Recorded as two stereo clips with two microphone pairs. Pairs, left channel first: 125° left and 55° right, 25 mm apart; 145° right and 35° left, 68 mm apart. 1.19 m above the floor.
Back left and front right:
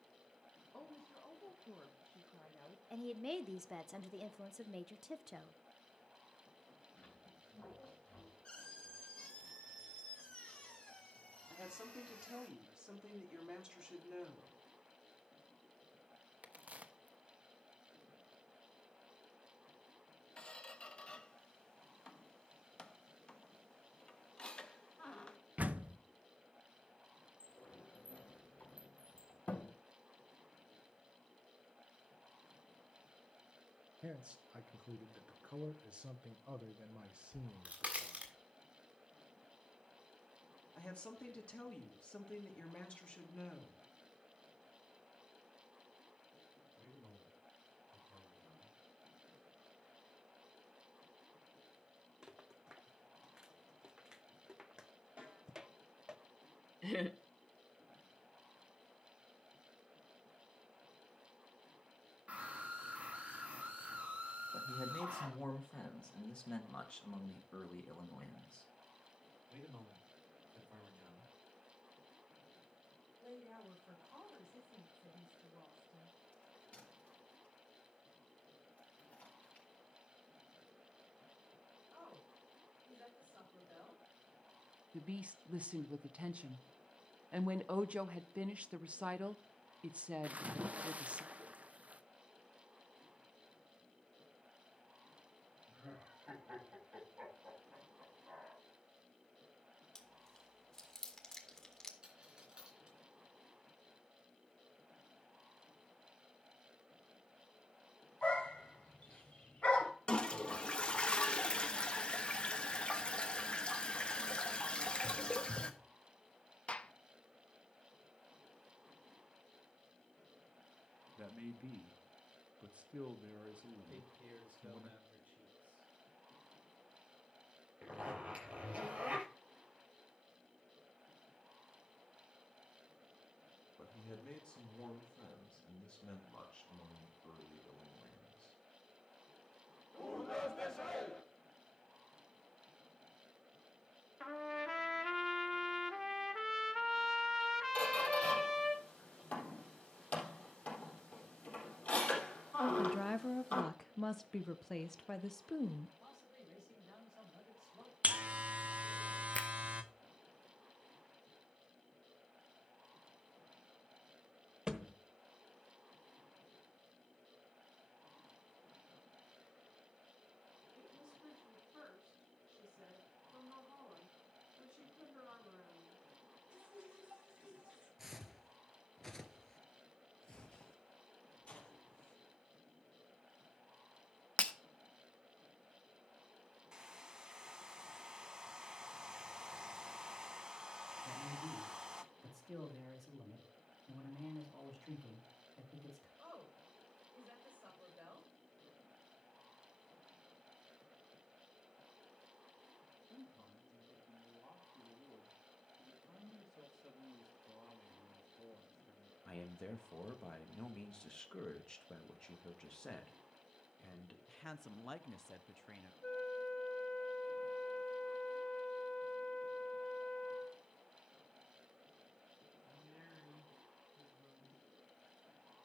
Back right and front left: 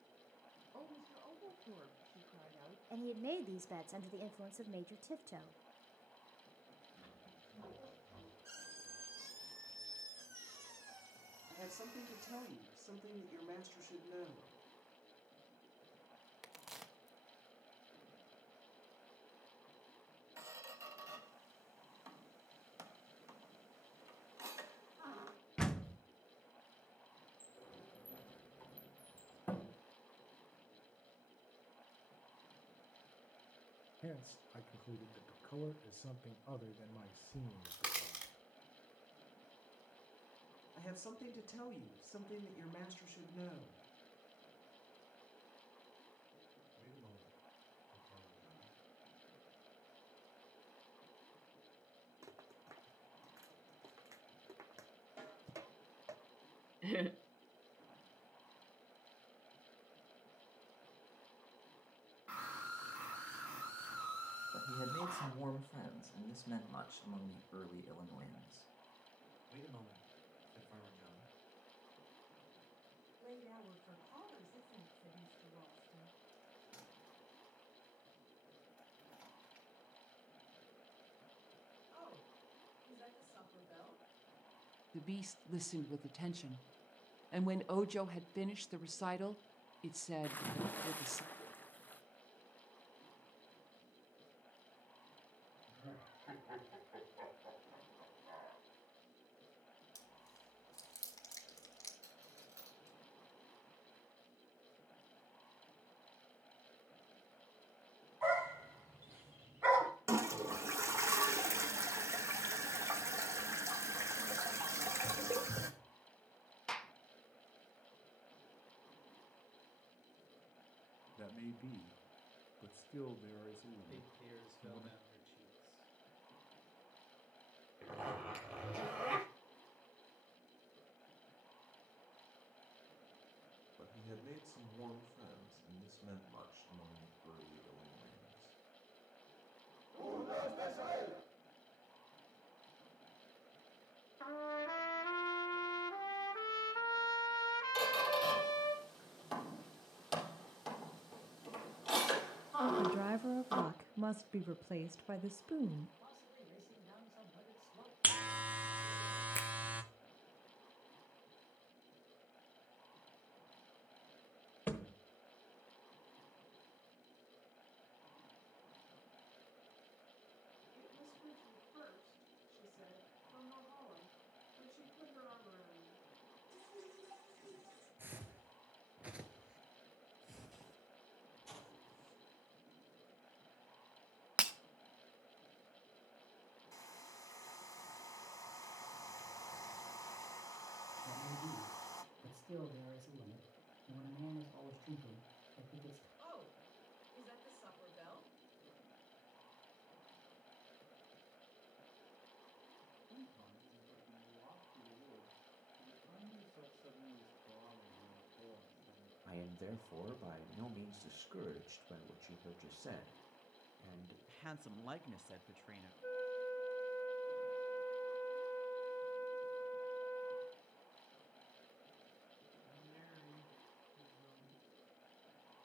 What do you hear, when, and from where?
0.7 s a woman speaking: 70° left, 1.3 m
2.9 s a woman speaking: 10° left, 0.7 m
7.0 s a squeak: 85° left, 3.5 m
11.5 s a woman speaking: straight ahead, 2.5 m
16.4 s a crack: 50° right, 0.9 m
20.4 s a squeak: 75° left, 1.1 m
25.6 s a door slam: 65° right, 0.5 m
27.4 s a sliding door: 150° left, 0.6 m
34.0 s a man speaking: 80° right, 0.7 m
37.3 s a crack: 35° right, 3.5 m
40.8 s a woman speaking: 155° left, 2.5 m
46.8 s a man speaking: 35° right, 4 m
52.2 s a rattle: 5° left, 0.6 m
55.2 s a snare drum: 25° right, 5.5 m
56.8 s laughter: 15° left, 0.6 m
62.3 s a scream: 25° right, 3.5 m
64.5 s a man speaking: 165° left, 1.6 m
69.5 s a man speaking: 25° right, 2.5 m
73.2 s a woman speaking: straight ahead, 5.5 m
76.3 s a bell: 100° left, 4.5 m
81.9 s a woman speaking: 25° right, 5 m
84.9 s a woman speaking: 55° right, 0.7 m
90.2 s a splash: 80° right, 0.6 m
95.7 s laughter: 5° left, 7.5 m
100.0 s chewing: 175° right, 2 m
102.0 s a dropped coin: straight ahead, 3 m
108.2 s a dog barking: 90° left, 4.5 m
110.1 s a toilet flushing: 80° left, 1.2 m
116.7 s a gunshot: 135° left, 0.6 m
121.2 s a man speaking: 85° right, 1.1 m
123.9 s a man speaking: 40° right, 5.5 m
127.8 s a zipper: 30° right, 6.5 m
133.8 s a man speaking: 75° left, 2.5 m
139.9 s a shout: 55° left, 2 m
144.2 s a trumpet: 135° right, 1.2 m
147.8 s a squeak: 125° left, 4 m
152.8 s a woman speaking: 55° left, 0.6 m
156.0 s a man speaking: 5° left, 6 m
158.0 s a buzzer: 30° right, 0.8 m
159.3 s a finger snap: 155° left, 0.6 m
164.7 s a thud: 100° right, 1.1 m
170.7 s a woman speaking: 5° left, 7 m
176.5 s dripping: 15° right, 6.5 m
178.0 s footsteps: 15° left, 1.3 m; by 182.2 s 135° left, 2.5 m
184.4 s breaking glass: 105° left, 0.9 m
186.7 s a hair dryer: 115° right, 0.8 m
191.0 s a man speaking: 40° left, 3 m
196.2 s a woman speaking: 35° right, 4.5 m
203.1 s a man speaking: 40° left, 2 m
209.2 s a man speaking: 65° left, 1.4 m
214.3 s a woman speaking: 85° left, 0.6 m
216.0 s a flute: 150° left, 0.7 m
222.7 s a woman speaking: 5° left, 8.5 m